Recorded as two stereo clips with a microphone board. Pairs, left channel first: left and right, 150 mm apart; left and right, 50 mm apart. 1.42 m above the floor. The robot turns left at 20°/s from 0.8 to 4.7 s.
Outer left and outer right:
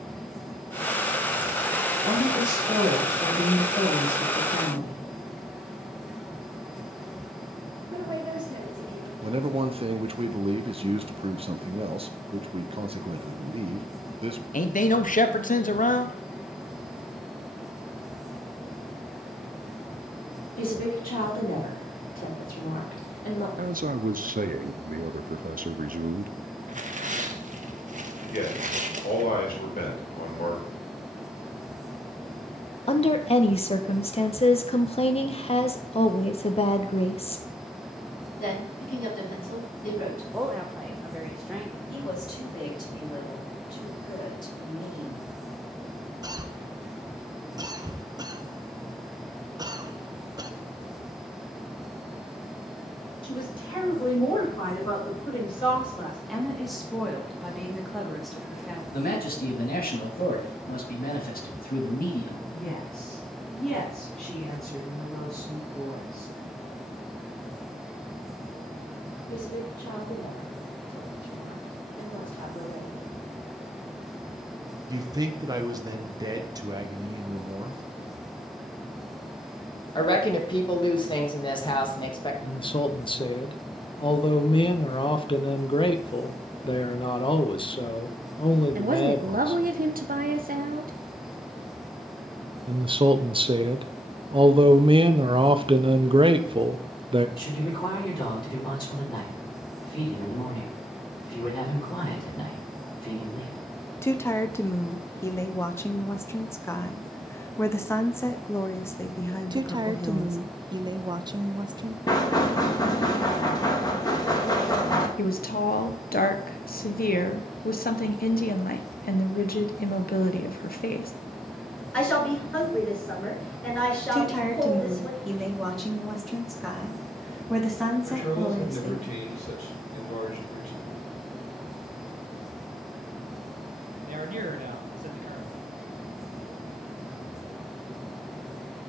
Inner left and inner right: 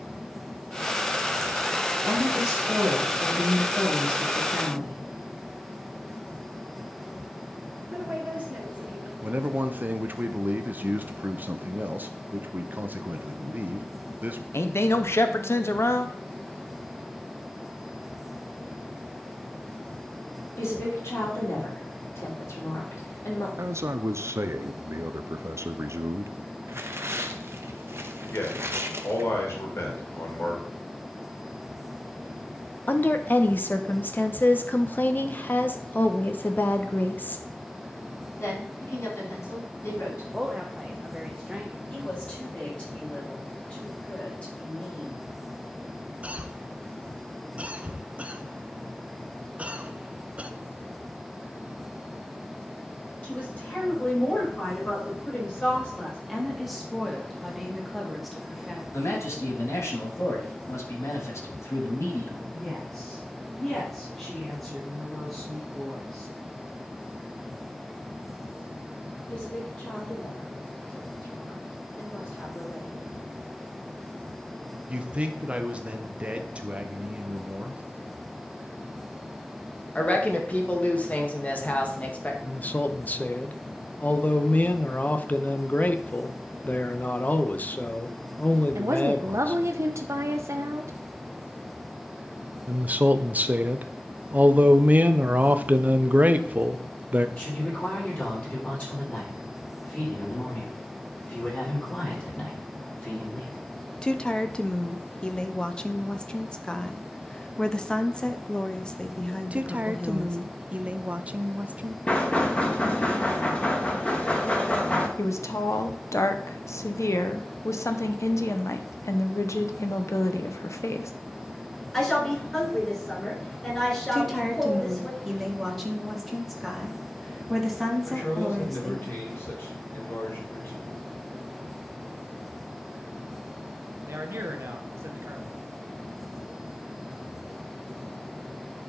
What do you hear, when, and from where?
2.0 s a woman speaking: 165° right, 5.5 m; by 5.0 s 140° left, 5.5 m
7.9 s a woman speaking: 30° right (ahead or behind), 3 m
9.2 s a man speaking: 40° right (ahead or behind), 0.8 m
14.5 s a man speaking: 60° left (ahead or behind), 0.6 m
20.6 s a woman speaking: 70° left (ahead or behind), 3 m
23.6 s a man speaking: 70° right (ahead or behind), 0.5 m
26.7 s tearing paper: 55° right (ahead or behind), 0.8 m
28.2 s a man speaking: 70° left (ahead or behind), 2 m
32.9 s a woman speaking: 40° left (ahead or behind), 0.9 m
38.4 s a woman speaking: 70° left (ahead or behind), 3.5 m
40.3 s a woman speaking: 5° right (ahead or behind), 0.9 m
41.9 s a woman speaking: 30° left (ahead or behind), 5 m
46.2 s a cough: 25° right (ahead or behind), 0.7 m
53.2 s a woman speaking: 35° left (ahead or behind), 5 m
56.3 s a woman speaking: centre (ahead or behind), 2 m
58.9 s a man speaking: 75° left (ahead or behind), 2.5 m
62.5 s a woman speaking: 5° left (ahead or behind), 3.5 m
69.3 s a woman speaking: 30° left (ahead or behind), 5 m
74.9 s a man speaking: 25° right (ahead or behind), 0.9 m
80.0 s a woman speaking: 30° left (ahead or behind), 1.6 m
82.4 s a man speaking: 35° left (ahead or behind), 0.7 m
88.8 s a woman speaking: 70° right (ahead or behind), 0.7 m
92.7 s a man speaking: 35° right (ahead or behind), 0.6 m
97.4 s a man speaking: 30° left (ahead or behind), 5.5 m
104.0 s a woman speaking: 15° left (ahead or behind), 0.8 m
109.5 s a woman speaking: 30° right (ahead or behind), 0.5 m
112.1 s knocking: 25° left (ahead or behind), 1.2 m
115.2 s a woman speaking: 80° left, 0.9 m
121.9 s a woman speaking: 10° left (ahead or behind), 4.5 m
124.1 s a woman speaking: centre (ahead or behind), 2 m
128.1 s a man speaking: 50° left (ahead or behind), 3.5 m
134.1 s a man speaking: 60° right (ahead or behind), 1.3 m